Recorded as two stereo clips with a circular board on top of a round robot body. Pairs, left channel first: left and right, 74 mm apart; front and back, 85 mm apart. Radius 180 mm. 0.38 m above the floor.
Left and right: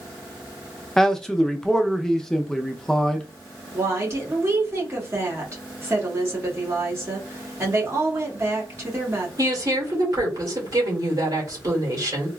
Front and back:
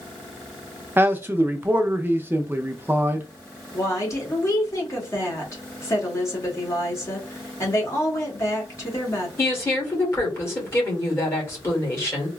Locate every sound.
1.0 s a man speaking: 165° left, 0.8 m
3.7 s a woman speaking: 45° right, 2 m
9.4 s a woman speaking: 55° right, 2 m